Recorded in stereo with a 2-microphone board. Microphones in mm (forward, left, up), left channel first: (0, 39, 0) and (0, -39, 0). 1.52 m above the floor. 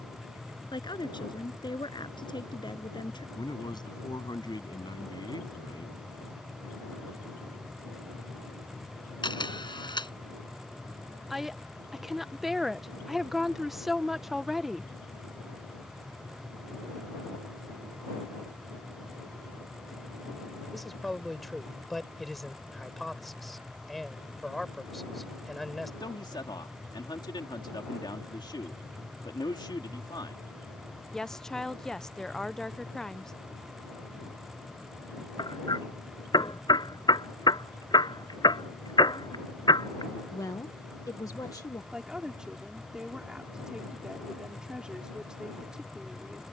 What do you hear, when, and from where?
0.7 s a woman speaking: 90° left
3.4 s a man speaking: 70° left (ahead or behind)
9.2 s a camera shutter: 85° left
11.3 s a woman speaking: 5° right (ahead or behind)
20.7 s a man speaking: centre (ahead or behind)
26.0 s a man speaking: 80° left
31.1 s a woman speaking: 5° left (ahead or behind)
35.4 s hammering: 70° left (ahead or behind)
40.3 s a woman speaking: 50° left (ahead or behind)
41.9 s a woman speaking: 10° right (ahead or behind)